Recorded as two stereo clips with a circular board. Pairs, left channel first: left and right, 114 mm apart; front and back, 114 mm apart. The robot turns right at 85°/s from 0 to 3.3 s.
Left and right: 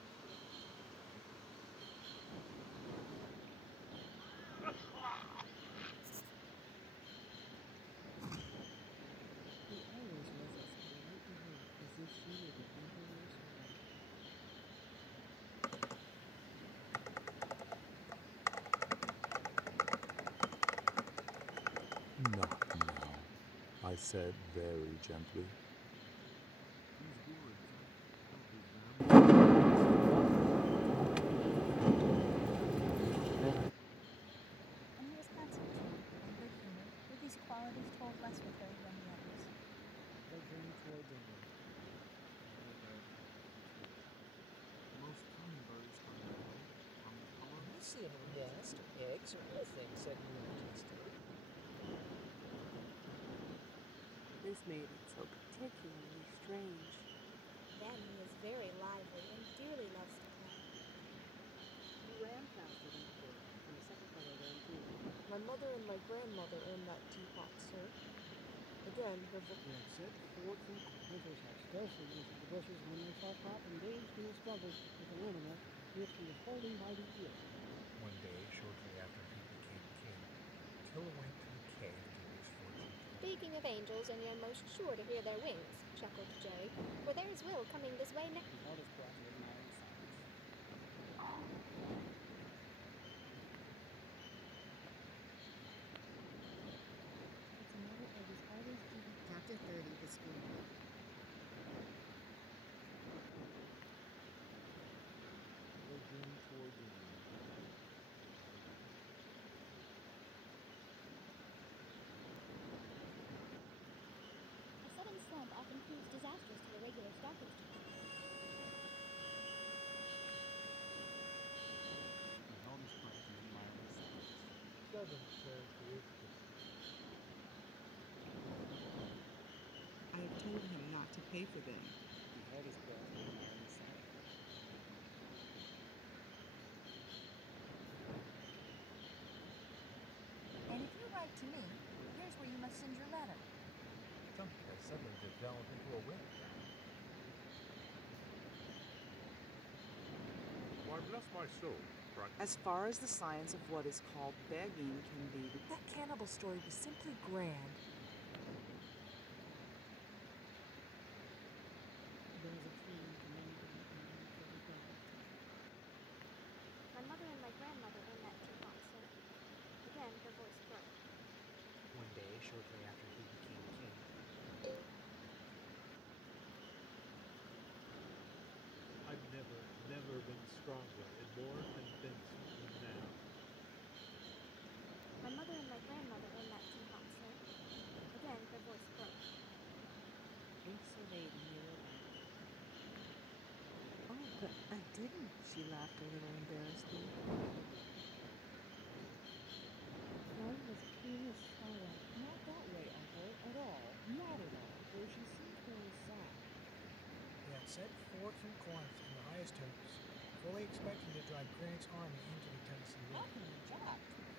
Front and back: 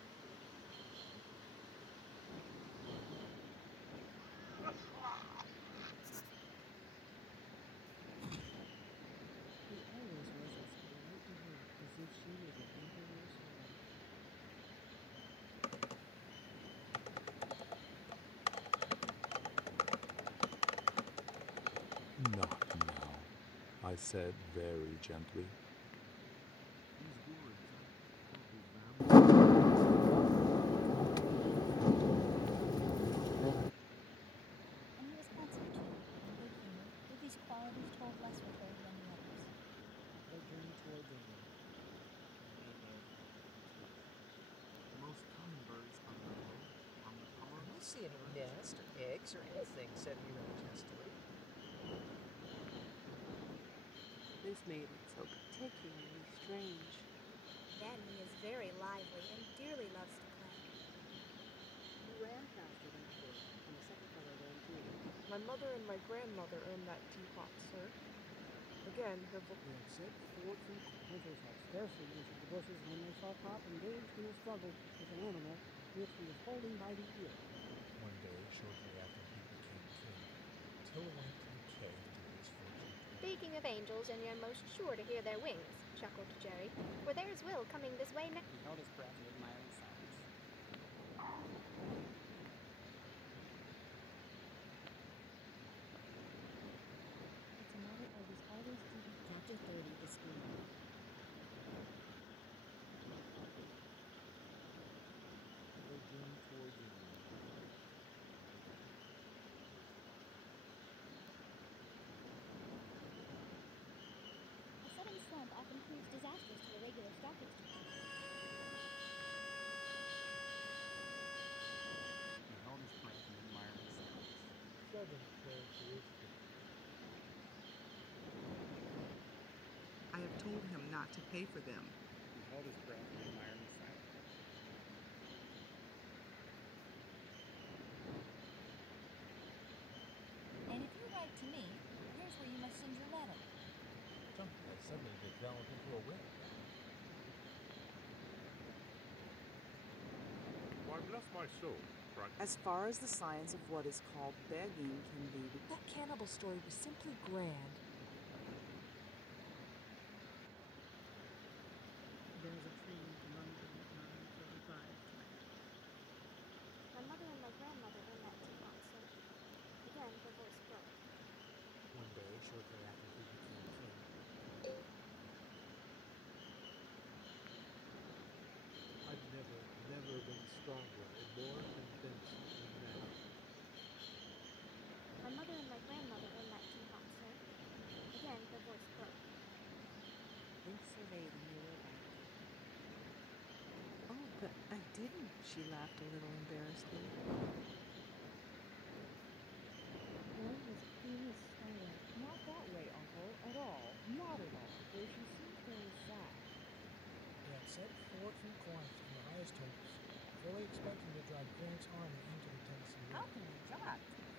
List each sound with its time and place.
4.2 s a cough: 160° left
6.0 s writing: 55° right
8.2 s a whoosh: 150° right
9.7 s a woman speaking: 135° right
15.6 s typing on a keyboard: 30° left
22.2 s a man speaking: 75° right
27.0 s a man speaking: 135° left
29.0 s a door slam: 15° right
35.0 s a woman speaking: 150° left
40.3 s a man speaking: 150° right
44.9 s a man speaking: 115° left
47.6 s a man speaking: 95° right
54.4 s a woman speaking: 70° right
57.7 s a woman speaking: 90° right
62.1 s a woman speaking: 50° right
65.3 s a woman speaking: 75° left
69.7 s a man speaking: 160° right
71.0 s a man speaking: 110° right
78.0 s a man speaking: 155° right
83.2 s a woman speaking: 80° right
88.5 s a man speaking: 90° left
91.2 s a clunk: 130° right
97.6 s a woman speaking: 115° right
99.3 s a woman speaking: 30° right
105.8 s a man speaking: 40° left
114.8 s a woman speaking: 45° right
117.7 s a violin: 85° right
122.5 s a man speaking: 65° left
124.8 s a man speaking: 165° right
130.1 s a woman speaking: 90° left
132.3 s a man speaking: 75° right
140.7 s a woman speaking: 150° right
144.3 s a man speaking: 40° left
150.9 s a man speaking: 125° right
152.4 s a woman speaking: 160° right
155.7 s a woman speaking: 30° right
162.3 s a woman speaking: 95° right
166.9 s a woman speaking: 165° right
171.9 s a man speaking: 165° left
174.6 s a cowbell: 45° right
179.1 s a man speaking: 165° left
185.2 s a woman speaking: 125° left
190.6 s a woman speaking: 110° right
194.1 s a woman speaking: 80° right
200.4 s a woman speaking: 175° right
202.2 s a woman speaking: 75° right
207.4 s a man speaking: straight behind
213.1 s a woman speaking: 110° right